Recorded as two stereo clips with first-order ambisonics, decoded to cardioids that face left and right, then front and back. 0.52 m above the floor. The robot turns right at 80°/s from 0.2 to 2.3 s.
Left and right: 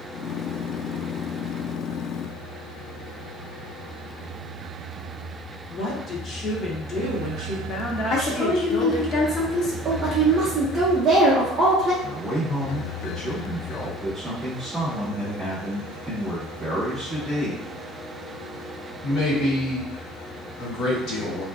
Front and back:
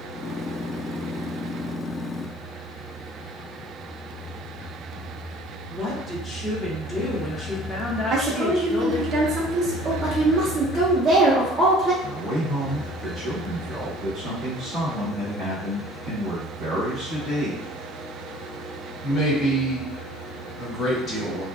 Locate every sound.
5.7 s a woman speaking: 70° left, 0.7 m
8.1 s a woman speaking: 135° left, 0.9 m
9.8 s a woman speaking: 135° right, 0.7 m
12.0 s a man speaking: straight behind, 1.5 m
19.0 s a man speaking: 60° left, 1.6 m